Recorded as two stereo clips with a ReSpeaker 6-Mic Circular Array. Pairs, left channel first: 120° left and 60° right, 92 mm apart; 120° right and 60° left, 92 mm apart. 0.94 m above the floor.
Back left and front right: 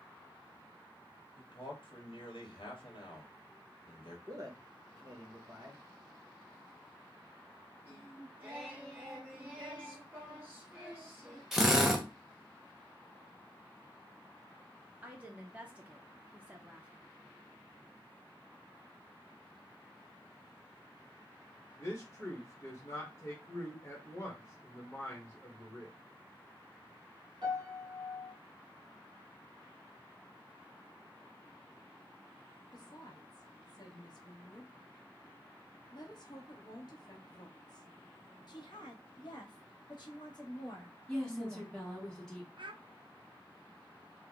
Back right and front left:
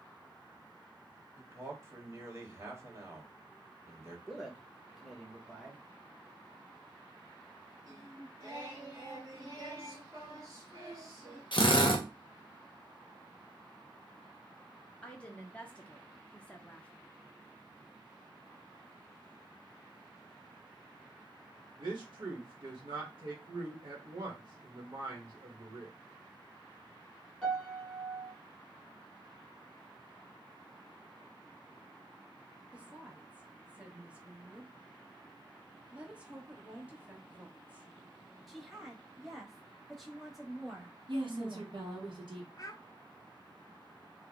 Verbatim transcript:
We talked for nearly half an hour. And they're good, Canadian replied. I didn't investigate, he said, laughing. This truth does not take root at once in the minds of the rich. Besides, said Miss Greenwood, let us hope it won't affect votes. She had, yes, but she wanted more. Yes, answered Bella with a deep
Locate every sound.
1.4 s a man speaking: 120° left, 1.3 m
4.3 s a man speaking: 30° right, 1.3 m
7.8 s singing: 10° left, 1.6 m
11.5 s a drill: 145° right, 0.7 m
15.0 s a woman speaking: 80° right, 0.6 m
21.8 s a man speaking: 65° left, 1.1 m
27.4 s a piano: 35° right, 1.7 m
32.7 s a woman speaking: 135° left, 1.1 m
38.5 s a woman speaking: 150° left, 1.3 m
41.1 s a woman speaking: 40° left, 0.9 m
42.6 s a child speaking: 75° right, 0.5 m